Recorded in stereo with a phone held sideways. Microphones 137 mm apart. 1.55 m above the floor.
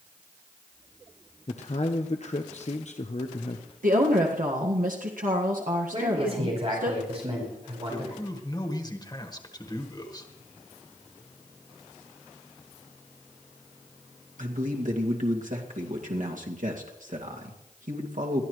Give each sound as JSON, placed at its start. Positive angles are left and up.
{"t": 1.5, "sound": "a man speaking", "side_deg": 55, "distance_m": 0.9}
{"t": 3.8, "sound": "a woman speaking", "side_deg": -85, "distance_m": 1.7}
{"t": 5.9, "sound": "a man speaking", "side_deg": -45, "distance_m": 5.5}
{"t": 7.9, "sound": "a man speaking", "side_deg": 30, "distance_m": 1.5}
{"t": 14.4, "sound": "a man speaking", "side_deg": -70, "distance_m": 2.5}